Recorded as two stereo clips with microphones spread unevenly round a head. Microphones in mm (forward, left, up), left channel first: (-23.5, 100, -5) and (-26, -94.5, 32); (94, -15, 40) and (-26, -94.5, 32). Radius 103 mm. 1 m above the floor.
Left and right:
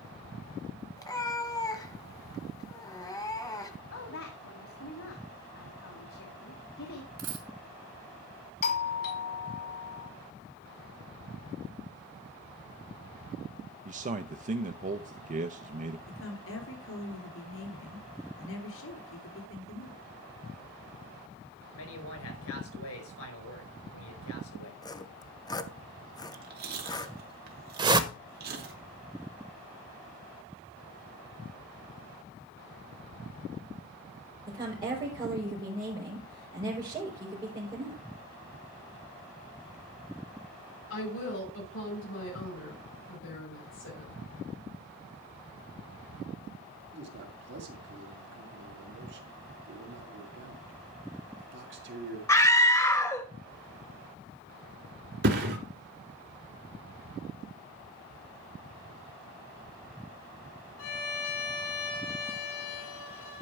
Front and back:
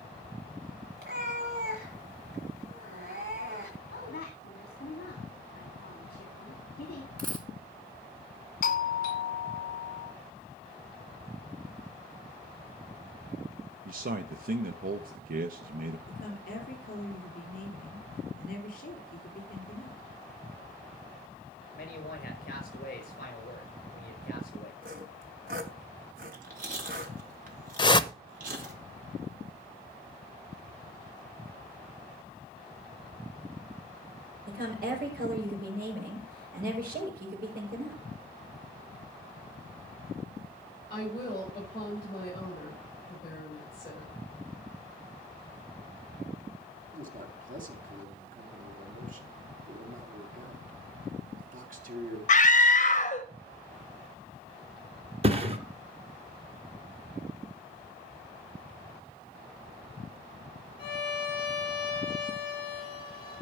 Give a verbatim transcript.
Beside, the thing that holds the gas is made of... Become every color you could be naming, and every shape you could be thinking of. Many one have cast away his final word. He had cast away. Become every color you could be naming, and every shape you could be thinking of. I will, upon my honor, the baronet said. It's got a pleasant kind of emotion. It will not work out. Fox Terrier.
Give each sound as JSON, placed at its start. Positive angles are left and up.
{"t": 1.0, "sound": "a cat meowing", "azimuth_deg": 165, "distance_m": 1.6}
{"t": 3.9, "sound": "a woman speaking", "azimuth_deg": 70, "distance_m": 1.8}
{"t": 7.2, "sound": "a dropped coin", "azimuth_deg": -125, "distance_m": 3.5}
{"t": 8.6, "sound": "a doorbell", "azimuth_deg": 60, "distance_m": 1.5}
{"t": 13.8, "sound": "a man speaking", "azimuth_deg": -145, "distance_m": 0.6}
{"t": 16.1, "sound": "a woman speaking", "azimuth_deg": 75, "distance_m": 3.0}
{"t": 21.8, "sound": "a man speaking", "azimuth_deg": 80, "distance_m": 4.5}
{"t": 24.8, "sound": "sawing", "azimuth_deg": 165, "distance_m": 0.7}
{"t": 26.2, "sound": "chewing", "azimuth_deg": -130, "distance_m": 2.5}
{"t": 27.8, "sound": "a whoosh", "azimuth_deg": -20, "distance_m": 0.7}
{"t": 34.5, "sound": "a woman speaking", "azimuth_deg": -160, "distance_m": 4.0}
{"t": 40.9, "sound": "a woman speaking", "azimuth_deg": 105, "distance_m": 5.5}
{"t": 46.9, "sound": "a man speaking", "azimuth_deg": -125, "distance_m": 2.5}
{"t": 52.3, "sound": "a scream", "azimuth_deg": 25, "distance_m": 0.8}
{"t": 55.2, "sound": "a thud", "azimuth_deg": -105, "distance_m": 1.8}
{"t": 60.8, "sound": "a violin", "azimuth_deg": 100, "distance_m": 3.5}